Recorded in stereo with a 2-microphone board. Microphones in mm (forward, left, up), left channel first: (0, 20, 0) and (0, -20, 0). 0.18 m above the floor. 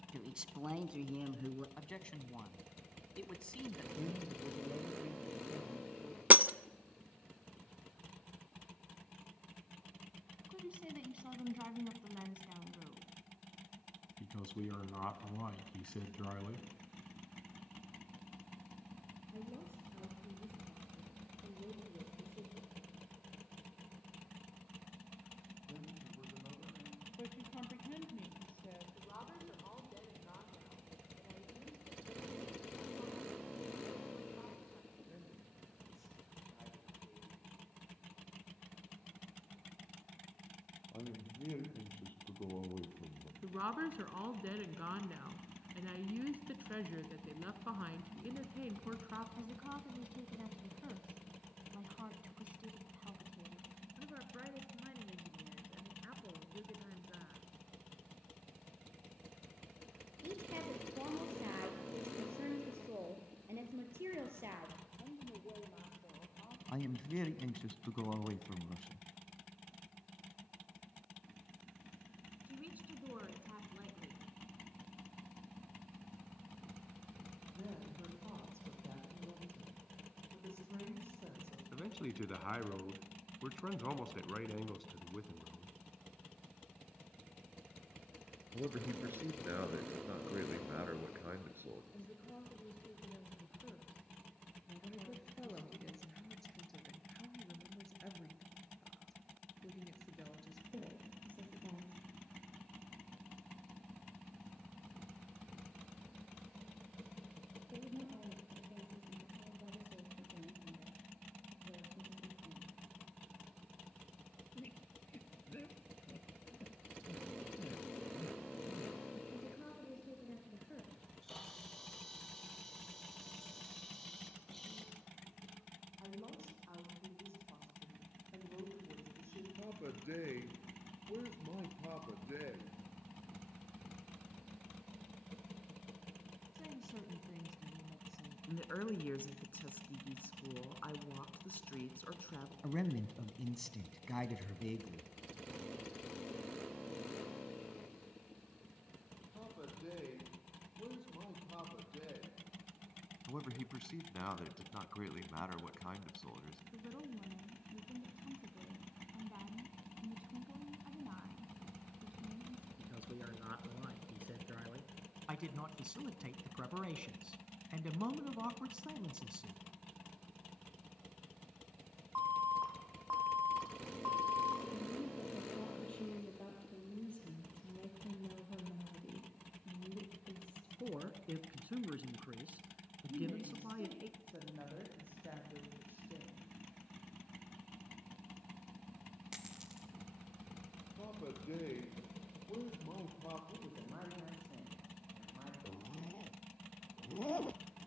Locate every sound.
0.1 s a man speaking: 20° right (ahead or behind), 1.0 m; by 1.7 s 30° right (ahead or behind), 1.7 m
1.8 s a man speaking: 25° left (ahead or behind), 1.1 m
4.0 s a man speaking: 20° right (ahead or behind), 3.5 m
6.3 s breaking glass: 45° right (ahead or behind), 0.6 m
10.5 s a woman speaking: 30° right (ahead or behind), 1.6 m
14.2 s a man speaking: 25° left (ahead or behind), 1.2 m
19.3 s a woman speaking: 70° right (ahead or behind), 3.5 m
25.7 s a man speaking: 25° right (ahead or behind), 9 m
27.2 s a woman speaking: 35° left (ahead or behind), 3.5 m
28.9 s a woman speaking: 30° left (ahead or behind), 7.5 m
35.0 s a man speaking: 5° right (ahead or behind), 9.5 m
40.9 s a man speaking: 50° left (ahead or behind), 4 m
43.4 s a woman speaking: 40° right (ahead or behind), 1.7 m
49.4 s a woman speaking: 35° right (ahead or behind), 1.5 m
54.0 s a woman speaking: 35° right (ahead or behind), 2.5 m
60.2 s a woman speaking: 70° right (ahead or behind), 4 m
65.0 s a woman speaking: 80° left, 4.5 m
66.7 s a man speaking: 20° left (ahead or behind), 1.0 m
72.5 s a woman speaking: 40° right (ahead or behind), 2 m
77.5 s a woman speaking: 75° right (ahead or behind), 10 m
81.7 s a man speaking: 5° left (ahead or behind), 1.4 m
88.5 s a man speaking: 65° right (ahead or behind), 2 m
91.9 s a woman speaking: 30° left (ahead or behind), 4 m
94.8 s a woman speaking: 5° left (ahead or behind), 3.5 m
100.7 s a woman speaking: 50° right (ahead or behind), 5 m
107.7 s a woman speaking: 50° right (ahead or behind), 4 m
114.5 s a squeak: 40° left (ahead or behind), 2 m
119.3 s a woman speaking: 15° left (ahead or behind), 3 m
120.9 s a camera shutter: 5° left (ahead or behind), 5.5 m
126.0 s a woman speaking: 80° right, 8.5 m
129.6 s a man speaking: 70° right (ahead or behind), 2.5 m
136.5 s a woman speaking: 10° right (ahead or behind), 1.5 m
138.5 s a woman speaking: 45° left (ahead or behind), 1.7 m
142.6 s a man speaking: 5° left (ahead or behind), 1.2 m
149.3 s a man speaking: 15° right (ahead or behind), 6 m
153.3 s a man speaking: 15° left (ahead or behind), 1.3 m
156.7 s a woman speaking: 35° right (ahead or behind), 1.7 m
162.8 s a man speaking: 45° right (ahead or behind), 2 m
165.3 s a man speaking: 25° right (ahead or behind), 1.4 m
172.2 s an alarm: 70° right (ahead or behind), 5.5 m
174.7 s a woman speaking: 25° left (ahead or behind), 5 m
180.8 s a man speaking: 40° right (ahead or behind), 1.8 m
183.1 s a woman speaking: 50° right (ahead or behind), 6.5 m
189.3 s a dropped coin: 10° right (ahead or behind), 3.5 m
191.0 s a man speaking: 50° left (ahead or behind), 4.5 m
193.5 s a man speaking: 45° right (ahead or behind), 7.5 m
195.6 s a zipper: 40° left (ahead or behind), 0.6 m